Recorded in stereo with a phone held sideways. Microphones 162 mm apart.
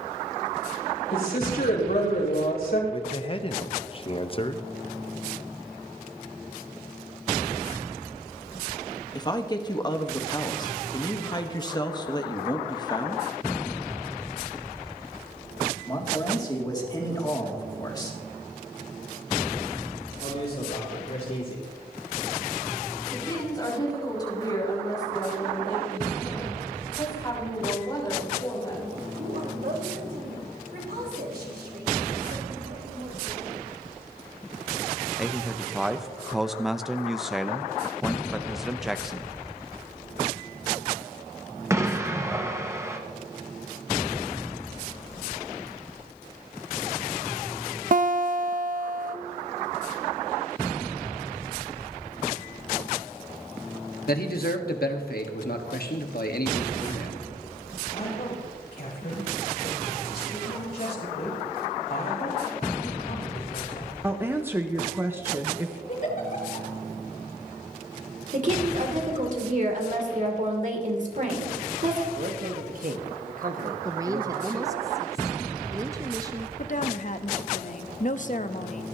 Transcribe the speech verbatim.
His sister and brother-in-law sent me to head in, she answered. If I get you out of the palace, can you hide yourself so that you won't be found? Montmorency was in awe, of course. Where's Daisy? The kittens are difficult to rear unless they are in the late. Just having warm weather before them. eighteen thirty-five, Postmaster, New Salem, appointed by President Jackson. That he deserved a better fate was not questioned by any reasonable man. I hope, Catherine, speaking majestically, I hope. I'll answer your question if... The kittens are difficult to rear unless they are born late in the spring. Where came the king? Comfort. The rain had almost ceased. The intermission. Put down your hat, Mister Pudding. No ceremony.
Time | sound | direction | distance
1.1 | a woman speaking | 80° left | 5 m
2.9 | a man speaking | 35° left (ahead or behind) | 0.7 m
9.2 | a woman speaking | 25° left (ahead or behind) | 1.1 m
15.9 | a man speaking | 25° left (ahead or behind) | 2 m
20.2 | a man speaking | 50° left (ahead or behind) | 3 m
23.1 | a woman speaking | 25° left (ahead or behind) | 6 m
29.2 | a woman speaking | 80° right | 4.5 m
35.2 | a man speaking | centre (ahead or behind) | 0.6 m
41.7 | an explosion | 15° right (ahead or behind) | 1.2 m
47.9 | a guitar | 60° right (ahead or behind) | 0.6 m
54.1 | a man speaking | 70° left (ahead or behind) | 1.3 m
57.9 | a man speaking | 80° left | 3.5 m
64.0 | a woman speaking | 15° right (ahead or behind) | 0.8 m
65.9 | a giggle | 50° left (ahead or behind) | 6 m
68.3 | a woman speaking | 50° right (ahead or behind) | 2.5 m
72.2 | a man speaking | 60° right (ahead or behind) | 1.3 m
73.8 | a woman speaking | 20° right (ahead or behind) | 0.6 m
76.6 | a woman speaking | 55° left (ahead or behind) | 0.7 m